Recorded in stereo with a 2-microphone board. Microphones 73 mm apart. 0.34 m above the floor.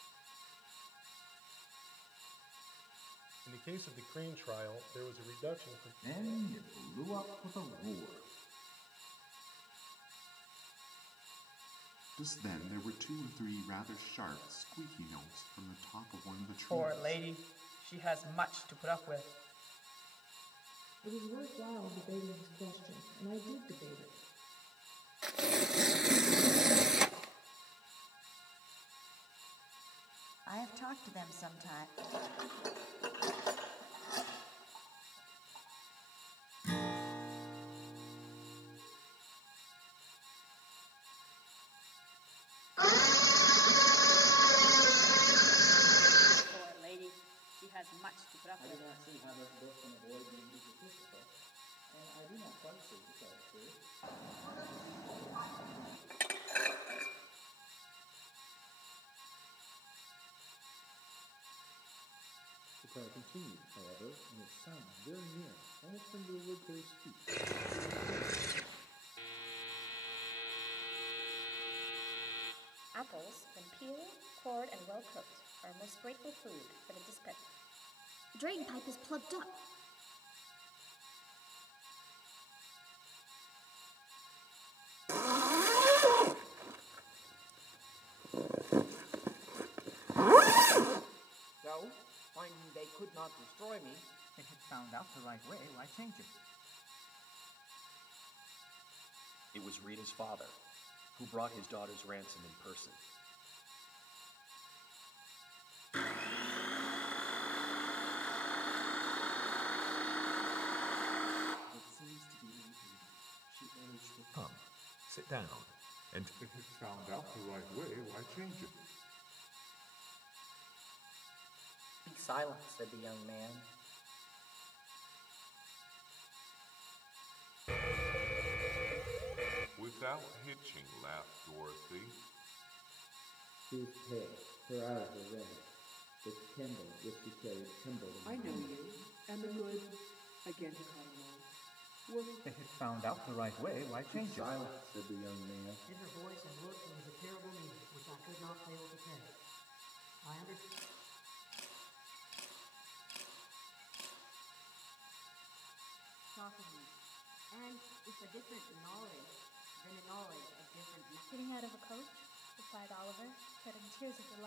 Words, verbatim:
In the case of the Crane trial, there was a reduction from... Then it blew up with a roar. Just then, there were two or three rather sharp, squeaky notes from the top of one of the trees. Poor lady. She has much to put up with. It was worthwhile debating this question, and I did debate it. I have talked to them sometime. Much to put up with. I do not see how this book can avoid being egotistical, and I do not quite see the fact true. The car continued, however, and it sounded very near, almost into the woodcutter's feet. Apples, when peeled, cored, and well cooked, are a most grateful food for the dyspeptic. Drain pipe is plugged up. So, finding they could not destroy me. They had found out the right way, why change it? It was Rita's father, who brought his daughter's ransom in person. Come, sit down, and if it found out the right way, why change it? Be silent, said the young man. Without hitching, laughed Dorothy. She was pale, her eyes were red. The candle which she carried trembled. I know you, and the good, again to call them all. Well, they had found out the right way, why change it? Silence, said the young man. In her voice and look there was a terrible meaning, which I could not fail to catch. I understood. Softening. And it's a different knowledge than a knowledge of different... Getting out of a coach, replied Oliver, shedding tears of delight.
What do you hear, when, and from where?
3.5 s a man speaking: 25° right (ahead or behind), 1.1 m
6.0 s a man speaking: 45° left (ahead or behind), 2.5 m
12.2 s a man speaking: 60° left (ahead or behind), 2.5 m
16.7 s a woman speaking: 10° left (ahead or behind), 1.5 m
21.0 s a woman speaking: 50° left (ahead or behind), 6 m
25.2 s tearing paper: 5° right (ahead or behind), 1.0 m
30.5 s a woman speaking: 40° left (ahead or behind), 2.5 m
32.0 s dishes clattering: 50° left (ahead or behind), 8 m
36.6 s a guitar: 30° left (ahead or behind), 5 m
42.8 s a scream: 50° left (ahead or behind), 4 m
46.5 s a woman speaking: 5° right (ahead or behind), 2 m
48.6 s a man speaking: 80° left, 8.5 m
54.0 s a bird: 50° left (ahead or behind), 2.5 m
56.1 s dishes clattering: 30° left (ahead or behind), 3.5 m
62.8 s a man speaking: 20° left (ahead or behind), 4.5 m
67.3 s a whoosh: 40° left (ahead or behind), 4 m
69.2 s a buzzer: 50° left (ahead or behind), 3 m
72.9 s a woman speaking: 5° right (ahead or behind), 1.7 m
78.3 s a woman speaking: 5° left (ahead or behind), 3.5 m
85.1 s a zipper: 35° right (ahead or behind), 0.6 m
91.6 s a woman speaking: 20° left (ahead or behind), 1.2 m
94.4 s a man speaking: 40° left (ahead or behind), 1.7 m
99.5 s a man speaking: 20° left (ahead or behind), 1.5 m
105.9 s a blender: 20° left (ahead or behind), 3.5 m
111.7 s a woman speaking: 40° left (ahead or behind), 8 m
114.3 s a man speaking: 35° right (ahead or behind), 1.1 m
116.4 s a man speaking: 5° right (ahead or behind), 5 m
122.1 s a man speaking: 25° left (ahead or behind), 1.8 m
127.7 s an alarm: 10° left (ahead or behind), 0.9 m
129.8 s a man speaking: 20° right (ahead or behind), 1.5 m
133.7 s a man speaking: 25° left (ahead or behind), 6 m
138.2 s a woman speaking: 5° left (ahead or behind), 7.5 m
142.4 s a man speaking: 35° left (ahead or behind), 1.5 m
144.1 s a man speaking: 15° left (ahead or behind), 4.5 m
145.9 s a man speaking: 35° left (ahead or behind), 2.5 m
150.7 s a camera shutter: 40° left (ahead or behind), 9 m
156.4 s a man speaking: 40° left (ahead or behind), 3.5 m
161.3 s a woman speaking: 45° left (ahead or behind), 1.8 m